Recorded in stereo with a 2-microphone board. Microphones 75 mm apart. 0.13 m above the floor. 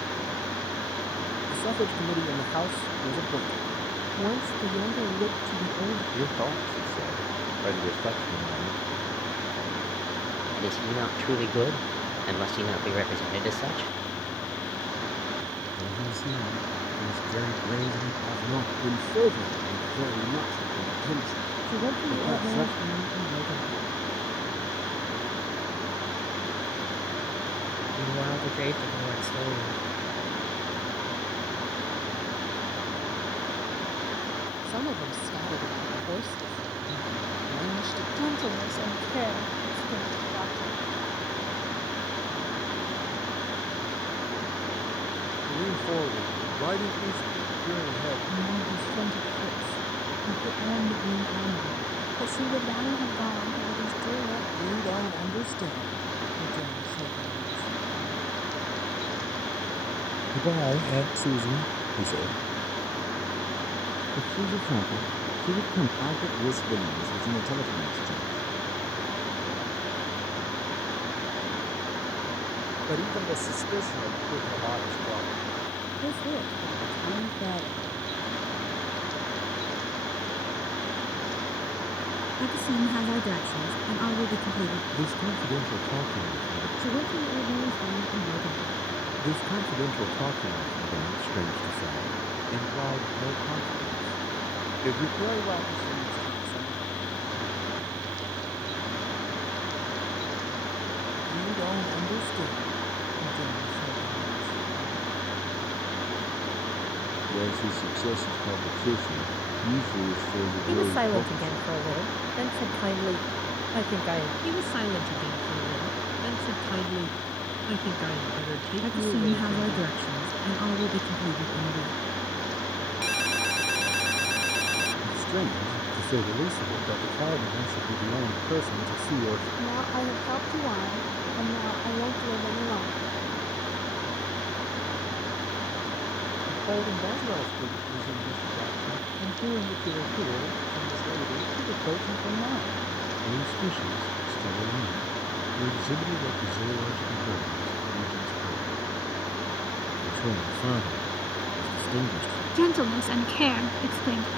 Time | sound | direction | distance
1.5 | a man speaking | 70° left (ahead or behind) | ?
4.2 | a woman speaking | 45° right (ahead or behind) | ?
6.1 | a man speaking | 25° right (ahead or behind) | ?
10.6 | a man speaking | centre (ahead or behind) | ?
15.7 | a man speaking | 40° left (ahead or behind) | ?
18.2 | a man speaking | 40° right (ahead or behind) | ?
21.7 | a woman speaking | 40° right (ahead or behind) | ?
27.9 | a man speaking | 15° left (ahead or behind) | ?
34.6 | a woman speaking | 60° right (ahead or behind) | ?
38.2 | a woman speaking | 5° right (ahead or behind) | ?
45.5 | a man speaking | 25° left (ahead or behind) | ?
48.3 | a woman speaking | 65° right (ahead or behind) | ?
52.2 | a woman speaking | 30° left (ahead or behind) | ?
54.5 | a woman speaking | 75° left (ahead or behind) | ?
60.3 | a man speaking | 30° left (ahead or behind) | ?
64.2 | a man speaking | 20° left (ahead or behind) | ?
66.0 | a man speaking | 35° left (ahead or behind) | ?
72.9 | a man speaking | 40° right (ahead or behind) | ?
76.0 | a woman speaking | 70° left (ahead or behind) | ?
82.4 | a woman speaking | 25° left (ahead or behind) | ?
84.9 | a man speaking | centre (ahead or behind) | ?
86.8 | a woman speaking | 40° left (ahead or behind) | ?
89.2 | a man speaking | 25° left (ahead or behind) | ?
95.2 | a woman speaking | 80° left | ?
101.3 | a woman speaking | 75° right (ahead or behind) | ?
107.3 | a man speaking | 45° left (ahead or behind) | ?
110.7 | a woman speaking | 20° right (ahead or behind) | ?
114.4 | a woman speaking | 5° left (ahead or behind) | ?
118.8 | a woman speaking | 20° right (ahead or behind) | ?
123.0 | a ringtone | centre (ahead or behind) | ?
125.0 | a man speaking | 55° right (ahead or behind) | ?
129.6 | a woman speaking | 60° left (ahead or behind) | ?
136.5 | a man speaking | 30° right (ahead or behind) | ?
143.2 | a man speaking | 15° right (ahead or behind) | ?
149.9 | a man speaking | 20° left (ahead or behind) | ?
152.6 | a woman speaking | 10° left (ahead or behind) | ?